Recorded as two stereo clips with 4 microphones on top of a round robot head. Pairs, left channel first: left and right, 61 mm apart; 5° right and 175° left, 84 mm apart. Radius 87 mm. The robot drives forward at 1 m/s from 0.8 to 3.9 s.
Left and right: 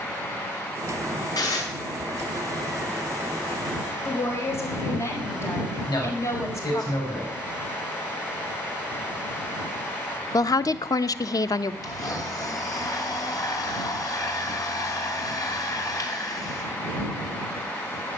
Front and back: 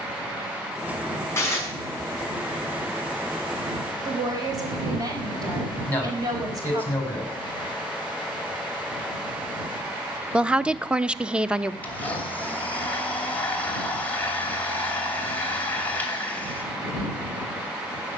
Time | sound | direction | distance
1.4 | dishes clattering | 55° left | 5.5 m
4.0 | a woman speaking | 130° left | 4.5 m
5.9 | a man speaking | 65° left | 6 m
10.3 | a woman speaking | 100° left | 0.7 m
11.8 | a blender | 70° left | 3 m